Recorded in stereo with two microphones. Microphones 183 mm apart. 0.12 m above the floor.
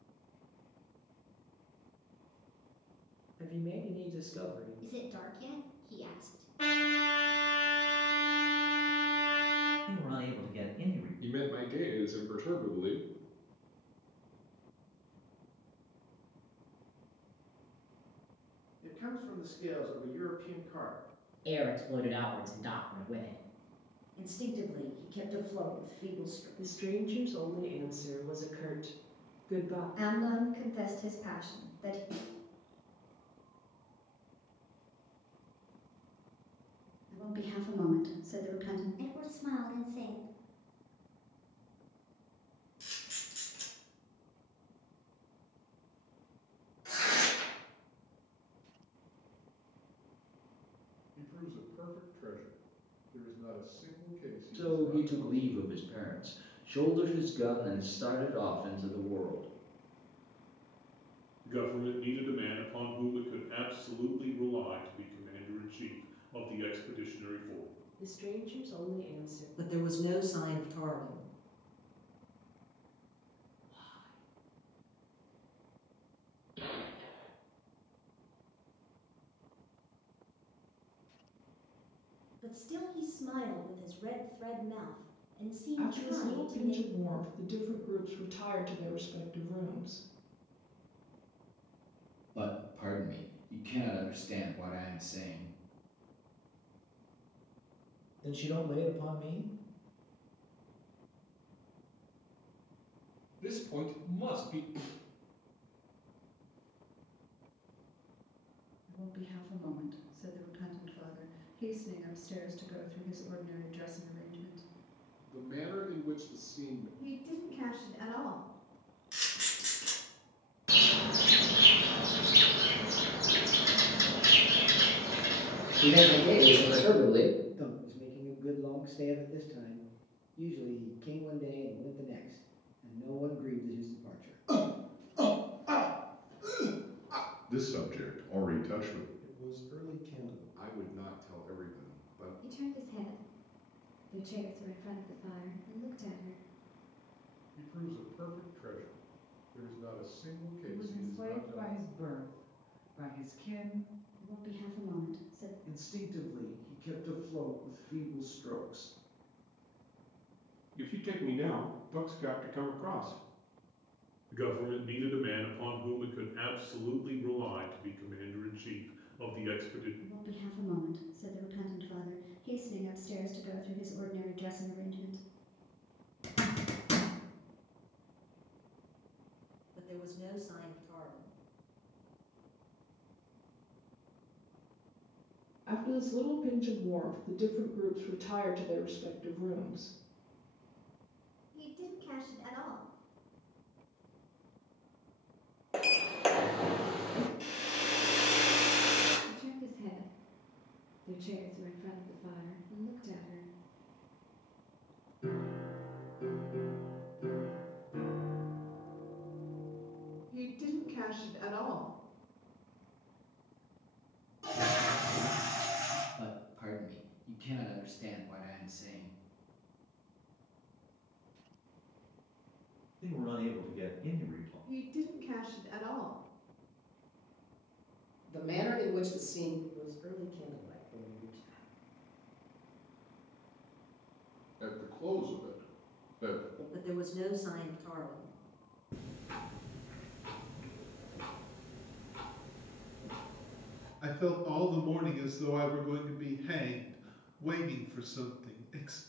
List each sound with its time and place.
3.4 s a man speaking: 5° right (ahead or behind), 1.2 m
4.8 s a woman speaking: 25° left (ahead or behind), 1.6 m
6.6 s a trumpet: 40° left (ahead or behind), 0.8 m
9.9 s a man speaking: 55° right (ahead or behind), 2 m
11.2 s a man speaking: 15° right (ahead or behind), 1.2 m
18.8 s a man speaking: 35° left (ahead or behind), 1.9 m
21.4 s a man speaking: 15° right (ahead or behind), 1.9 m
24.2 s a woman speaking: 25° right (ahead or behind), 1.3 m
26.6 s a woman speaking: 15° right (ahead or behind), 1.5 m
30.0 s a woman speaking: 20° left (ahead or behind), 1.7 m
32.1 s a snare drum: 60° right (ahead or behind), 2 m
37.1 s a woman speaking: 20° right (ahead or behind), 1.9 m
39.0 s a woman speaking: 55° right (ahead or behind), 1.8 m
42.8 s a camera shutter: 30° left (ahead or behind), 1.8 m
46.9 s tearing paper: 25° left (ahead or behind), 1.3 m
51.1 s a man speaking: 45° right (ahead or behind), 1.7 m
54.5 s a man speaking: 10° right (ahead or behind), 1.0 m
61.5 s a man speaking: 30° right (ahead or behind), 1.2 m
68.0 s a woman speaking: 10° right (ahead or behind), 1.3 m
69.6 s a woman speaking: 25° left (ahead or behind), 1.1 m
73.7 s whispering: 10° left (ahead or behind), 1.3 m
76.6 s a gunshot: 25° right (ahead or behind), 1.6 m
82.4 s a woman speaking: 25° right (ahead or behind), 1.2 m
85.8 s a woman speaking: 35° left (ahead or behind), 1.6 m
92.3 s a man speaking: 45° right (ahead or behind), 2 m
98.2 s a man speaking: 35° left (ahead or behind), 1.6 m
103.4 s a man speaking: 50° left (ahead or behind), 1.6 m
104.8 s a snare drum: 55° right (ahead or behind), 2 m
108.9 s a woman speaking: centre (ahead or behind), 1.6 m
115.3 s a man speaking: 20° right (ahead or behind), 1.1 m
117.0 s a woman speaking: 10° left (ahead or behind), 1.7 m
119.1 s a camera shutter: 5° right (ahead or behind), 2 m
120.7 s a bird: 15° right (ahead or behind), 0.6 m
125.8 s a man speaking: 25° right (ahead or behind), 1.6 m
127.6 s a man speaking: 10° left (ahead or behind), 1.9 m
134.5 s a shout: 20° right (ahead or behind), 1.2 m
137.5 s a man speaking: centre (ahead or behind), 1.6 m
139.2 s a man speaking: centre (ahead or behind), 1.3 m
140.6 s a man speaking: 15° right (ahead or behind), 1.2 m
142.4 s a woman speaking: 15° left (ahead or behind), 1.4 m
147.6 s a man speaking: 10° left (ahead or behind), 1.1 m
150.7 s a woman speaking: 15° left (ahead or behind), 1.6 m
154.2 s a woman speaking: 35° right (ahead or behind), 2 m
155.6 s a woman speaking: 15° left (ahead or behind), 1.3 m
160.8 s a man speaking: 25° right (ahead or behind), 1.9 m
164.3 s a man speaking: 10° right (ahead or behind), 1.2 m
170.0 s a woman speaking: 30° left (ahead or behind), 1.3 m
176.2 s a zipper: 35° left (ahead or behind), 0.8 m
179.8 s a woman speaking: 40° right (ahead or behind), 2.0 m
185.7 s a woman speaking: 40° right (ahead or behind), 1.5 m
191.5 s a woman speaking: 20° right (ahead or behind), 1.4 m
195.7 s a sliding door: centre (ahead or behind), 0.7 m
197.4 s a hair dryer: 40° left (ahead or behind), 0.7 m
199.3 s a woman speaking: 35° right (ahead or behind), 1.7 m
205.2 s a piano: 25° left (ahead or behind), 1.0 m
210.3 s a woman speaking: 25° left (ahead or behind), 1.1 m
214.4 s a toilet flushing: 20° right (ahead or behind), 1.0 m
216.2 s a man speaking: 15° right (ahead or behind), 1.9 m
223.0 s a man speaking: 25° left (ahead or behind), 1.3 m
224.7 s a woman speaking: 20° right (ahead or behind), 1.2 m
228.3 s a man speaking: 30° left (ahead or behind), 2 m
229.6 s a man speaking: 10° right (ahead or behind), 1.4 m
234.6 s a man speaking: 40° right (ahead or behind), 1.5 m
236.7 s a woman speaking: 10° right (ahead or behind), 1.1 m
238.9 s ticking: 15° right (ahead or behind), 1.1 m
244.0 s a man speaking: 5° right (ahead or behind), 1.3 m